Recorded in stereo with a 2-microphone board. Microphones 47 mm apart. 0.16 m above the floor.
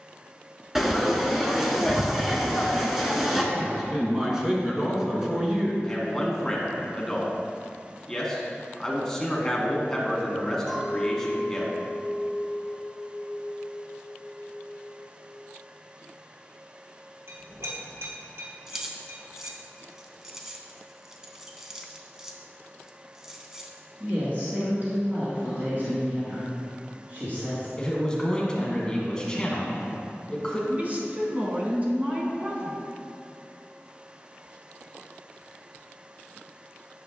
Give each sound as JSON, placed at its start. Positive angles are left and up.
{"t": 0.8, "sound": "frying", "side_deg": -5, "distance_m": 0.9}
{"t": 3.5, "sound": "a man speaking", "side_deg": -15, "distance_m": 1.5}
{"t": 5.8, "sound": "a man speaking", "side_deg": 10, "distance_m": 1.2}
{"t": 10.7, "sound": "a clink", "side_deg": 0, "distance_m": 0.8}
{"t": 17.3, "sound": "a clink", "side_deg": -70, "distance_m": 2.0}
{"t": 18.7, "sound": "keys jangling", "side_deg": -10, "distance_m": 0.8}
{"t": 24.0, "sound": "a woman speaking", "side_deg": -40, "distance_m": 2.5}
{"t": 27.8, "sound": "a man speaking", "side_deg": 15, "distance_m": 1.4}
{"t": 30.7, "sound": "a woman speaking", "side_deg": -35, "distance_m": 1.3}